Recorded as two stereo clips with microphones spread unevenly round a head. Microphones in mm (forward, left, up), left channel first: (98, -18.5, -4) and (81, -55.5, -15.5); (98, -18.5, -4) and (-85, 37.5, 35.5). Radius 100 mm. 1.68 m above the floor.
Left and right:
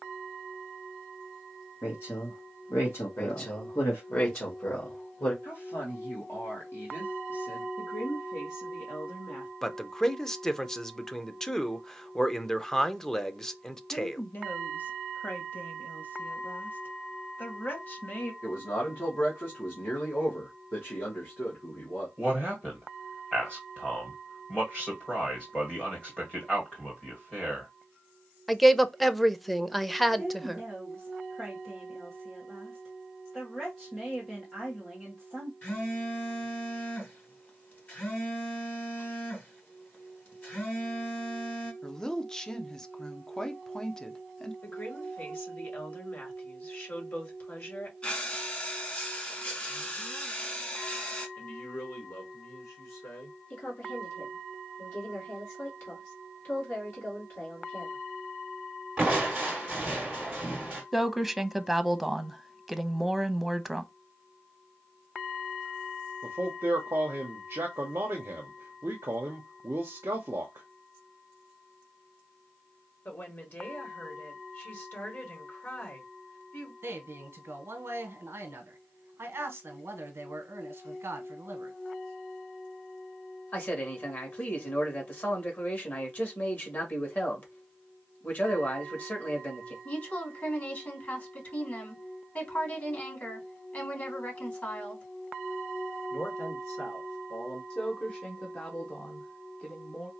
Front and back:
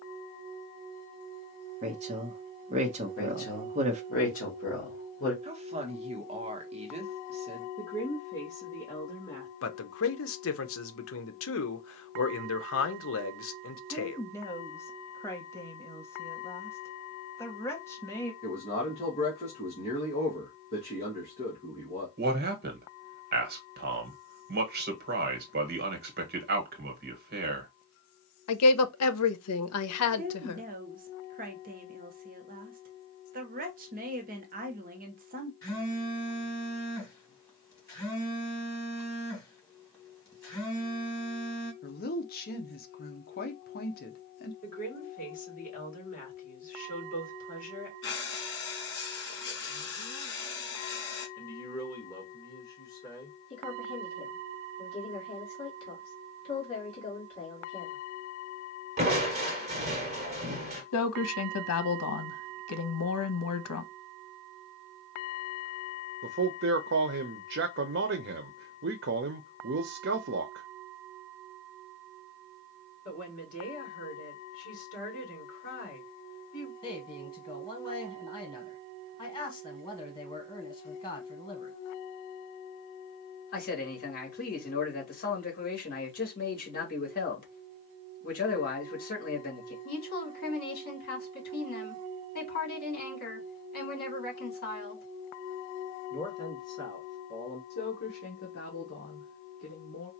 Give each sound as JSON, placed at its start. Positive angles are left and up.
{"t": 1.8, "sound": "a woman speaking", "azimuth_deg": 105, "distance_m": 0.9}
{"t": 3.2, "sound": "a woman speaking", "azimuth_deg": 35, "distance_m": 2.5}
{"t": 5.4, "sound": "a woman speaking", "azimuth_deg": 110, "distance_m": 1.0}
{"t": 7.8, "sound": "a woman speaking", "azimuth_deg": 55, "distance_m": 1.4}
{"t": 9.6, "sound": "a man speaking", "azimuth_deg": 0, "distance_m": 0.8}
{"t": 13.9, "sound": "a woman speaking", "azimuth_deg": 65, "distance_m": 1.1}
{"t": 18.4, "sound": "a man speaking", "azimuth_deg": 45, "distance_m": 1.6}
{"t": 22.2, "sound": "a man speaking", "azimuth_deg": 135, "distance_m": 1.3}
{"t": 28.5, "sound": "a woman speaking", "azimuth_deg": -20, "distance_m": 0.7}
{"t": 30.2, "sound": "a woman speaking", "azimuth_deg": 135, "distance_m": 1.0}
{"t": 35.6, "sound": "a phone buzzing", "azimuth_deg": 60, "distance_m": 2.5}
{"t": 41.8, "sound": "a woman speaking", "azimuth_deg": 20, "distance_m": 0.7}
{"t": 44.6, "sound": "a woman speaking", "azimuth_deg": 35, "distance_m": 3.0}
{"t": 48.0, "sound": "breathing", "azimuth_deg": 15, "distance_m": 2.5}
{"t": 51.4, "sound": "a man speaking", "azimuth_deg": 55, "distance_m": 3.0}
{"t": 53.5, "sound": "a woman speaking", "azimuth_deg": 45, "distance_m": 2.0}
{"t": 59.0, "sound": "crushing", "azimuth_deg": 150, "distance_m": 1.8}
{"t": 60.9, "sound": "a woman speaking", "azimuth_deg": -25, "distance_m": 0.8}
{"t": 66.2, "sound": "a man speaking", "azimuth_deg": -165, "distance_m": 0.5}
{"t": 73.0, "sound": "a woman speaking", "azimuth_deg": 35, "distance_m": 3.0}
{"t": 76.8, "sound": "a man speaking", "azimuth_deg": -100, "distance_m": 1.0}
{"t": 83.5, "sound": "a man speaking", "azimuth_deg": 30, "distance_m": 2.5}
{"t": 89.8, "sound": "a woman speaking", "azimuth_deg": 25, "distance_m": 3.5}
{"t": 96.1, "sound": "a man speaking", "azimuth_deg": 55, "distance_m": 3.0}
{"t": 97.7, "sound": "a woman speaking", "azimuth_deg": 20, "distance_m": 1.0}